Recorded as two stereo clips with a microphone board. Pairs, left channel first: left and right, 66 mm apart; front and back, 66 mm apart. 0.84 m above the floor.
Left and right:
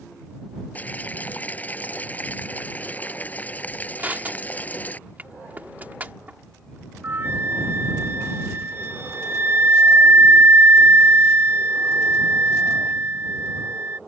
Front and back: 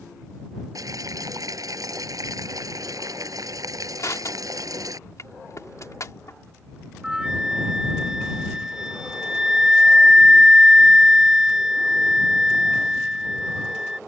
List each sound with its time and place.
0.8 s boiling: 155° left
4.0 s crushing: 30° right
7.0 s a flute: 110° right